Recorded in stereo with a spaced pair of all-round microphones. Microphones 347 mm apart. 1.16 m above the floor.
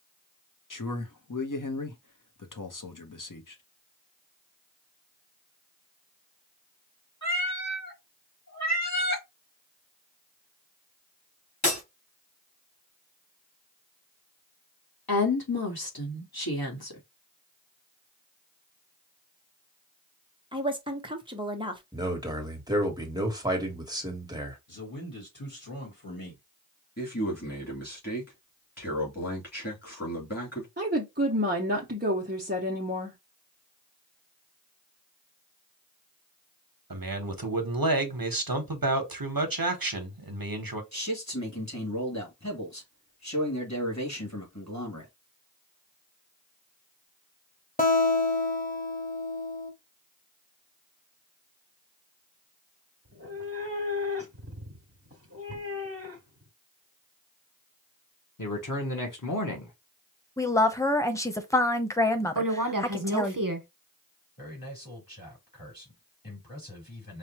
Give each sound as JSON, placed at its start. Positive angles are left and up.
{"t": 0.7, "sound": "a man speaking", "side_deg": 60, "distance_m": 0.8}
{"t": 7.2, "sound": "a cat meowing", "side_deg": 45, "distance_m": 1.3}
{"t": 11.6, "sound": "breaking glass", "side_deg": 50, "distance_m": 2.5}
{"t": 15.1, "sound": "a woman speaking", "side_deg": 85, "distance_m": 1.4}
{"t": 20.5, "sound": "a woman speaking", "side_deg": -15, "distance_m": 0.9}
{"t": 21.9, "sound": "a man speaking", "side_deg": -10, "distance_m": 1.2}
{"t": 24.7, "sound": "a man speaking", "side_deg": 75, "distance_m": 1.5}
{"t": 27.0, "sound": "a man speaking", "side_deg": 45, "distance_m": 2.5}
{"t": 30.8, "sound": "a woman speaking", "side_deg": -25, "distance_m": 0.8}
{"t": 36.9, "sound": "a man speaking", "side_deg": -70, "distance_m": 0.9}
{"t": 40.9, "sound": "a man speaking", "side_deg": 50, "distance_m": 2.0}
{"t": 47.8, "sound": "a guitar", "side_deg": 25, "distance_m": 0.7}
{"t": 53.0, "sound": "a cat meowing", "side_deg": -40, "distance_m": 1.1}
{"t": 58.4, "sound": "a man speaking", "side_deg": 60, "distance_m": 1.0}
{"t": 60.4, "sound": "a woman speaking", "side_deg": 10, "distance_m": 0.6}
{"t": 62.4, "sound": "a woman speaking", "side_deg": -60, "distance_m": 1.1}
{"t": 64.4, "sound": "a man speaking", "side_deg": 65, "distance_m": 3.5}